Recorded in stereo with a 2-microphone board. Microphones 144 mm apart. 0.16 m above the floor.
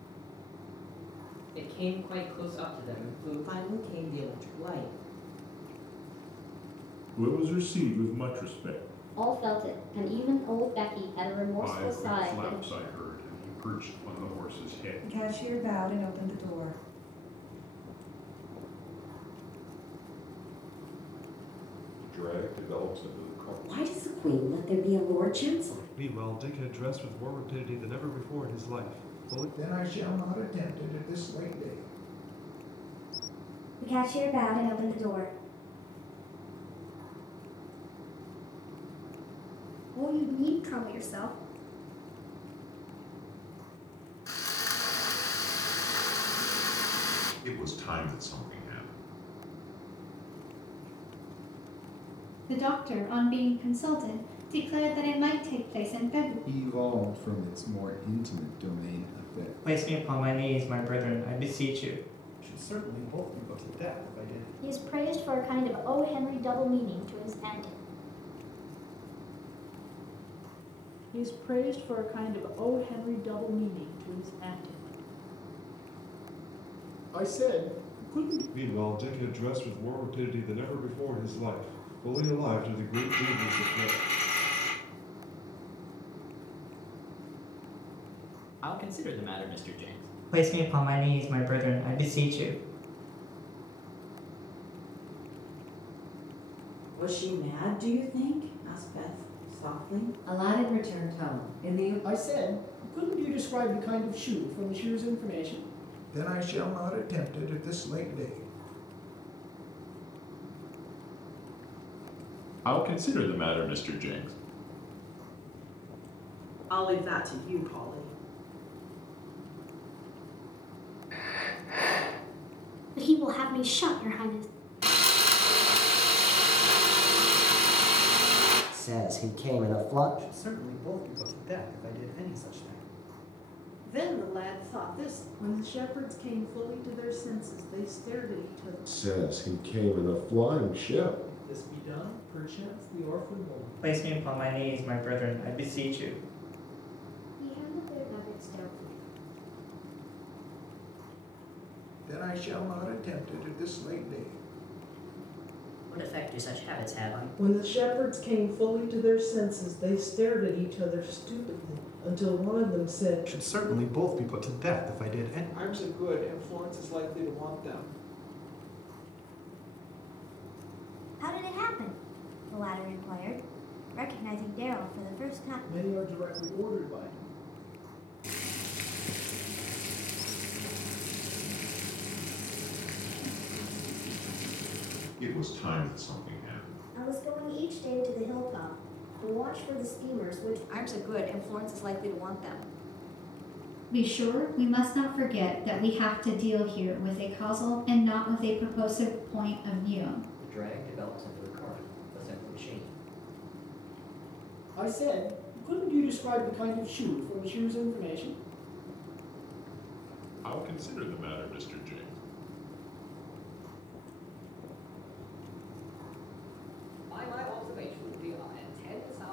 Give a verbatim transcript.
It came quite close up to them, and finally came the electric light. Well, it was received with much respect. All felt it, and even old Becky had a remorseful sigh. Five flaps I heard, and he perched on the horse's head. The cashier bowed and opened the door. The drag develops into the car. Why does the Queen let there be a Lord Chancellor? Meanwhile, Dick had dressed with more rapidity than ever before in his life. Fully. Then I shall not attempt it at this late day. The cashier bowed and opened the door. Oh, you need trouble yourself. It was time that something happened. The doctor, on being consulted, declared that it might take place in February. He evolved from its more intimate domain of it. Place me upon my knees, my brethren, I beseech you. I should certainly both be put to death if I did. He is praised for a kind of O. Henry double meaning to his ending. He is praised for a kind of O. Henry double meaning to his acting. I said, couldn't. Meanwhile, Dick had dressed with more rapidity than ever before in his life, fully alive to the great dangers of death. I'll consider the matter, Mister James. Place me upon my knees, my brethren, I beseech you. Was she mad, do you think? asked Beth softly. Aladdin returned home. In the I said, couldn't you describe the kind of shoe from the shoe's information? Then I shall not attempt it at this late day. I'll consider the matter, Mister James. I'll leave that to you, Polly. But he will have me shut, Your Highness. Says he came in a flux. Should certainly both be put to death if I did any such thing. Then the lad thought this. When the shepherds came fully to their senses, they stared at each other. Says he came in a flying ship. If this be done, perchance the orphan will. Place me upon my knees, my brethren, I beseech you. He handled their nuggets doubtfully. Then I shall not attempt it at this late day. What effect do such habits have on? When the shepherds came fully to their senses, they stared at each other stupidly, until one of them said, should certainly both be put to death if I did any. Arms are good, and Florence is likely to want them. How did it happen? The latter inquired, recognizing Darrow for the first time. Many are directly ordered by him. It was time that something happened. I was going each day to the hilltop to watch for the steamers, which arms are good and Florence is likely to want them. Be sure we must not forget that we have to deal here with a causal and not with a purposive point of view. The drag develops into a current, a simply shape. I said, couldn't you describe the kind of shoe from the shoe's information? I'll consider the matter, Mister James.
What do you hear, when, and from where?
1.6 s a man speaking: 30° left (ahead or behind), 3 m
3.5 s a woman speaking: 20° left (ahead or behind), 2 m
7.2 s a man speaking: 15° right (ahead or behind), 1.6 m
9.2 s a woman speaking: 55° left (ahead or behind), 4 m
11.6 s a man speaking: 15° left (ahead or behind), 1.3 m
15.0 s a woman speaking: 45° left (ahead or behind), 2 m
22.0 s a man speaking: 65° left (ahead or behind), 4 m
23.6 s a woman speaking: 20° left (ahead or behind), 3 m
26.0 s a man speaking: 10° right (ahead or behind), 1.4 m
29.6 s a man speaking: 55° left (ahead or behind), 2 m
33.8 s a woman speaking: 65° left (ahead or behind), 3.5 m
40.0 s a woman speaking: 25° left (ahead or behind), 2 m
44.3 s sawing: 25° left (ahead or behind), 0.5 m
47.4 s a man speaking: 25° left (ahead or behind), 2 m
52.5 s a woman speaking: 50° left (ahead or behind), 2.5 m
56.5 s a man speaking: 40° left (ahead or behind), 1.4 m
59.6 s a man speaking: centre (ahead or behind), 1.4 m
62.4 s a man speaking: 70° left (ahead or behind), 3.5 m
64.6 s a woman speaking: 20° right (ahead or behind), 1.2 m
71.1 s a woman speaking: 25° left (ahead or behind), 1.5 m
77.1 s a man speaking: 25° left (ahead or behind), 1.9 m
78.5 s a man speaking: 55° left (ahead or behind), 2.5 m
82.9 s a dropped coin: 45° left (ahead or behind), 2.5 m
88.6 s a man speaking: 15° left (ahead or behind), 1.0 m
90.3 s a man speaking: 25° right (ahead or behind), 1.1 m
97.0 s a woman speaking: 75° left (ahead or behind), 3.5 m
100.3 s a woman speaking: 30° left (ahead or behind), 2 m
102.0 s a man speaking: 5° right (ahead or behind), 3 m
106.1 s a man speaking: 20° right (ahead or behind), 1.4 m
112.7 s a man speaking: 20° left (ahead or behind), 1.0 m
116.7 s a woman speaking: 15° left (ahead or behind), 1.8 m
121.1 s breathing: 10° left (ahead or behind), 1.0 m
123.0 s a woman speaking: centre (ahead or behind), 1.4 m
124.8 s sawing: 45° right (ahead or behind), 0.6 m
128.7 s a man speaking: 20° right (ahead or behind), 1.0 m
130.2 s a man speaking: 25° left (ahead or behind), 2.5 m
133.8 s a woman speaking: 10° left (ahead or behind), 2.5 m
135.4 s a woman speaking: 20° left (ahead or behind), 1.8 m
138.9 s a man speaking: 15° right (ahead or behind), 2.5 m
141.3 s a man speaking: 60° left (ahead or behind), 2 m
143.8 s a man speaking: 20° left (ahead or behind), 2.5 m
147.4 s a woman speaking: 55° left (ahead or behind), 4.5 m
152.1 s a man speaking: 10° left (ahead or behind), 2 m
155.9 s a man speaking: 20° left (ahead or behind), 1.8 m
157.4 s a woman speaking: 10° right (ahead or behind), 3.5 m
163.3 s a man speaking: 5° right (ahead or behind), 1.4 m
165.5 s a woman speaking: 10° left (ahead or behind), 3.5 m
171.2 s a woman speaking: 20° left (ahead or behind), 1.0 m
175.7 s a man speaking: 60° left (ahead or behind), 4.5 m
178.2 s boiling: 65° left (ahead or behind), 1.0 m
185.2 s a man speaking: 45° left (ahead or behind), 2 m
186.9 s a woman speaking: 65° left (ahead or behind), 4 m
190.7 s a woman speaking: 5° left (ahead or behind), 1.5 m
193.9 s a woman speaking: 35° left (ahead or behind), 2.5 m
200.4 s a man speaking: 5° left (ahead or behind), 3 m
204.8 s a man speaking: 50° left (ahead or behind), 3.5 m
210.4 s a man speaking: 5° right (ahead or behind), 1.6 m
217.1 s a man speaking: 5° right (ahead or behind), 3.5 m